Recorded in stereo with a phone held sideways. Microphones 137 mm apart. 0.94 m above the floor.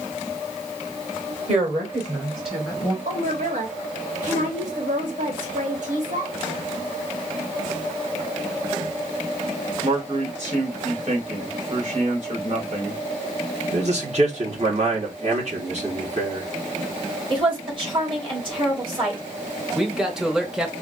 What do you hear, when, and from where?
1.5 s a woman speaking: 50° right (ahead or behind), 3 m; by 3.0 s 30° right (ahead or behind), 1.7 m
3.0 s a woman speaking: 70° right (ahead or behind), 2 m
9.8 s a man speaking: 60° right (ahead or behind), 3 m
13.7 s a man speaking: 55° right (ahead or behind), 1.8 m
17.3 s a woman speaking: 35° right (ahead or behind), 2 m
19.8 s a man speaking: 5° right (ahead or behind), 0.9 m